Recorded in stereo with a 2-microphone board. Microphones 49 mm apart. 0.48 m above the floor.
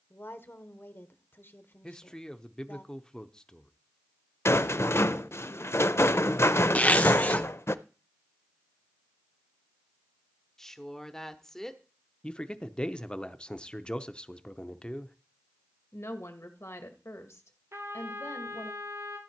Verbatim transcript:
Wise woman waited till she had finished it. History of the Then, Biblical Float Story. Sure, that's it? You forget that days have elapsed since Sir Joseph's was broken into. No one replied at first, and then one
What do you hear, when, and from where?
0.1 s a woman speaking: 45° left (ahead or behind), 1.2 m
1.8 s a man speaking: 15° left (ahead or behind), 0.8 m
4.5 s a rattle: 60° left (ahead or behind), 0.5 m
6.8 s a zipper: 35° left (ahead or behind), 0.9 m
10.6 s a woman speaking: 10° left (ahead or behind), 1.1 m
12.2 s a man speaking: 20° left (ahead or behind), 0.7 m
15.9 s a woman speaking: 65° left (ahead or behind), 1.7 m
17.7 s a trumpet: 65° right (ahead or behind), 2.5 m